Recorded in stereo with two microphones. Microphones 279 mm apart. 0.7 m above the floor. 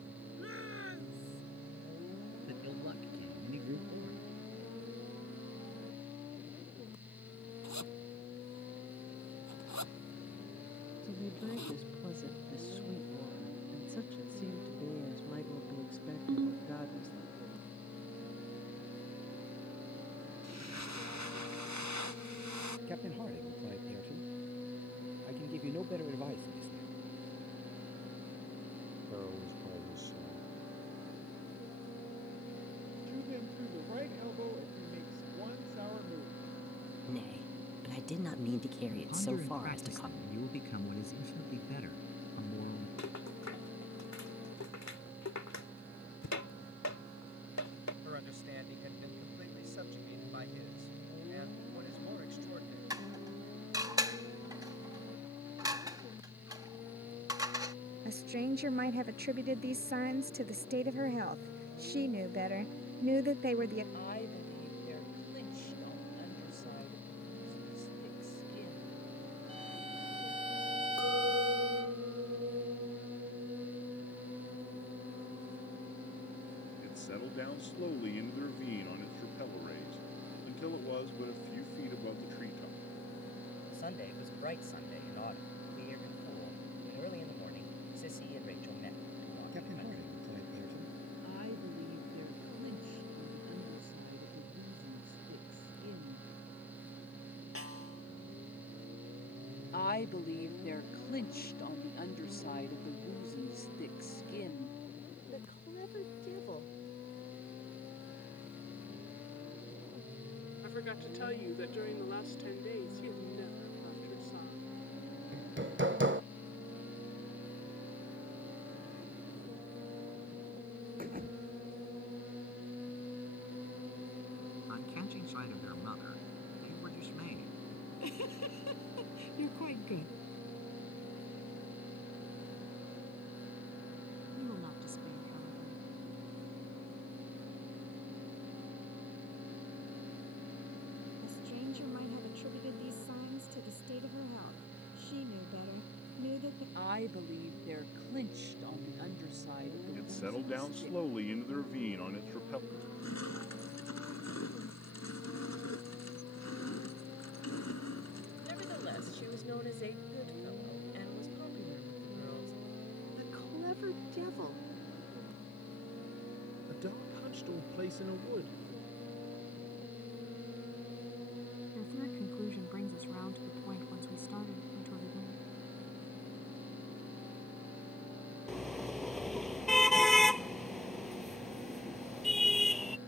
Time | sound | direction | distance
0.4 | a shout | 50° right (ahead or behind) | ?
2.5 | a man speaking | 60° right (ahead or behind) | ?
7.6 | a zipper | 75° left (ahead or behind) | ?
11.0 | a woman speaking | 5° left (ahead or behind) | ?
16.3 | a ringtone | 60° right (ahead or behind) | ?
20.4 | footsteps | 65° right (ahead or behind) | ?
22.9 | a man speaking | 5° right (ahead or behind) | ?
29.1 | a man speaking | 15° right (ahead or behind) | ?
33.1 | a woman speaking | 30° right (ahead or behind) | ?
37.1 | a woman speaking | centre (ahead or behind) | ?
39.1 | a man speaking | 35° left (ahead or behind) | ?
43.0 | a rattle | 75° left (ahead or behind) | ?
48.0 | a man speaking | 45° right (ahead or behind) | ?
52.9 | dishes clattering | 15° right (ahead or behind) | ?
58.0 | a woman speaking | 35° right (ahead or behind) | ?
63.9 | a woman speaking | 35° left (ahead or behind) | ?
69.5 | a violin | 15° right (ahead or behind) | ?
71.0 | a clink | 60° right (ahead or behind) | ?
76.8 | a man speaking | 40° left (ahead or behind) | ?
83.7 | a man speaking | 35° left (ahead or behind) | ?
89.5 | a man speaking | 40° right (ahead or behind) | ?
91.2 | a woman speaking | 60° right (ahead or behind) | ?
97.5 | a snare drum | 55° right (ahead or behind) | ?
99.7 | a woman speaking | 35° left (ahead or behind) | ?
105.3 | a woman speaking | 30° left (ahead or behind) | ?
110.6 | a woman speaking | 45° left (ahead or behind) | ?
115.3 | hammering | 45° right (ahead or behind) | ?
121.0 | a thud | 30° right (ahead or behind) | ?
124.7 | a man speaking | 70° left (ahead or behind) | ?
127.7 | a giggle | 70° left (ahead or behind) | ?
134.4 | a woman speaking | 20° right (ahead or behind) | ?
141.2 | a woman speaking | 60° right (ahead or behind) | ?
146.8 | a woman speaking | 40° right (ahead or behind) | ?
149.9 | a man speaking | 5° left (ahead or behind) | ?
152.7 | crushing | 70° left (ahead or behind) | ?
158.4 | a woman speaking | 45° left (ahead or behind) | ?
163.2 | a woman speaking | 60° right (ahead or behind) | ?
166.7 | a man speaking | 55° right (ahead or behind) | ?
171.8 | a woman speaking | 5° left (ahead or behind) | ?
178.5 | a car horn | centre (ahead or behind) | ?